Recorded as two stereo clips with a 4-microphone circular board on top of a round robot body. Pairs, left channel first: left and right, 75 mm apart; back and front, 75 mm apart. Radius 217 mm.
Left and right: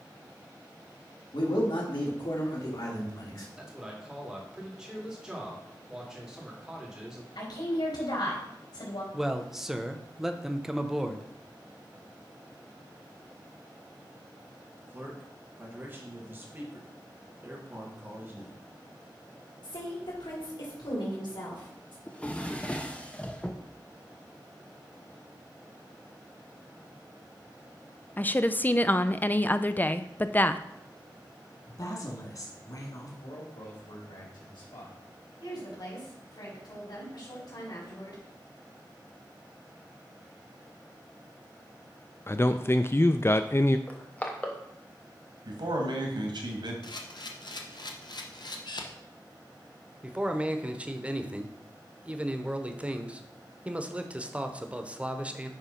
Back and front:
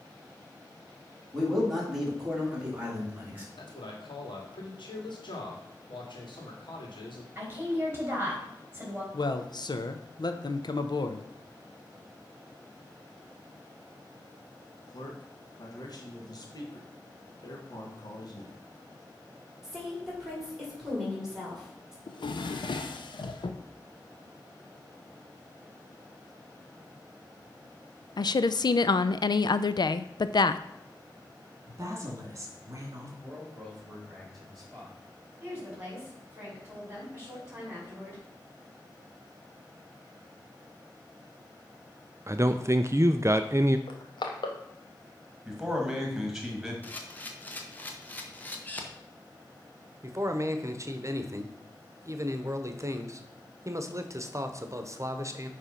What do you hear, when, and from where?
1.3 s a man speaking: 95° left, 3 m; by 3.5 s 65° left, 3.5 m
3.6 s a man speaking: 175° right, 2 m
7.3 s a woman speaking: 65° left, 4.5 m
9.1 s a man speaking: 175° right, 1.0 m
14.8 s a man speaking: 155° right, 1.9 m
19.6 s a woman speaking: 85° left, 4 m
22.1 s a drawer: 165° left, 0.5 m
28.2 s a woman speaking: 155° left, 0.5 m
31.7 s a woman speaking: 50° left, 2 m
33.2 s a man speaking: 90° left, 4.5 m
35.4 s a woman speaking: 70° left, 4.5 m
42.3 s a man speaking: 40° left, 0.5 m
43.9 s crushing: 160° left, 1.0 m
45.5 s a man speaking: 85° right, 2 m
46.8 s a camera shutter: 110° left, 1.1 m
50.0 s a man speaking: 25° right, 1.1 m